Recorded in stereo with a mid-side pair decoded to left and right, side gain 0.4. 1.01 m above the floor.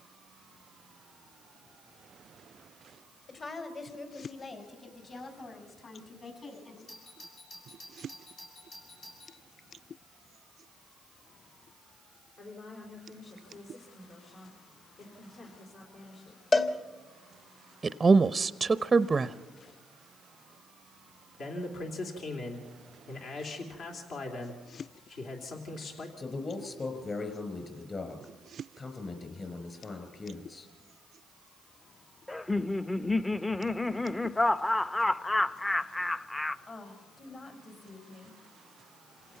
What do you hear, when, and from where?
3.3 s a woman speaking: 50° left, 3.5 m
6.9 s a doorbell: 70° left, 7.5 m
12.4 s a woman speaking: 65° left, 5 m
16.5 s a cowbell: 45° left, 1.9 m
17.8 s a woman speaking: 30° right, 0.6 m
21.4 s a man speaking: 65° left, 3 m
26.2 s a man speaking: 40° left, 5 m
32.3 s laughter: 20° left, 0.8 m
36.7 s a woman speaking: 55° left, 5.5 m